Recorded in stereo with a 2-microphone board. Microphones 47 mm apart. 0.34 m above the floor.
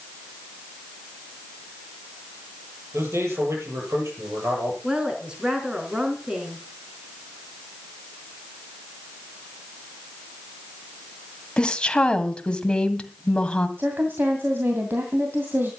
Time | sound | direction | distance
2.9 | a man speaking | 80° right | 8 m
4.8 | a woman speaking | 15° right (ahead or behind) | 4 m
11.6 | a woman speaking | 25° left (ahead or behind) | 1.7 m
13.8 | a woman speaking | 55° right (ahead or behind) | 2 m